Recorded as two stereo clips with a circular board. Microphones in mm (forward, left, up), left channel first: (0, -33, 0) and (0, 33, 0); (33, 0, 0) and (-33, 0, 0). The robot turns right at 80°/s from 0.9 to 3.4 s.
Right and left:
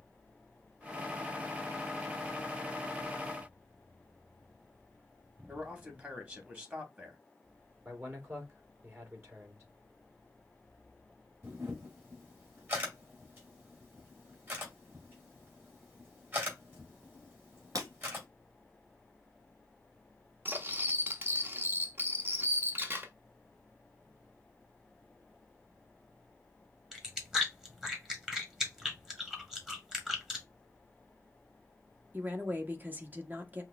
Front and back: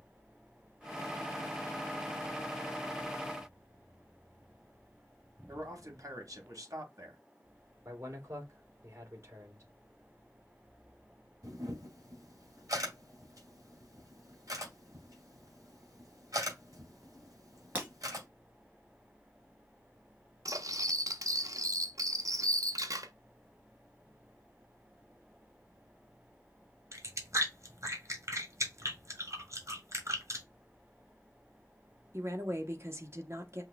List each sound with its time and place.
5.5 s a man speaking: 155° left, 2.5 m
7.8 s a man speaking: 140° left, 3 m
11.4 s a camera shutter: 150° left, 2.5 m
17.8 s breaking glass: 115° left, 2.5 m
20.4 s cutlery clinking: 150° left, 0.8 m
26.9 s chewing: 170° left, 1.5 m
32.1 s a woman speaking: 145° left, 1.2 m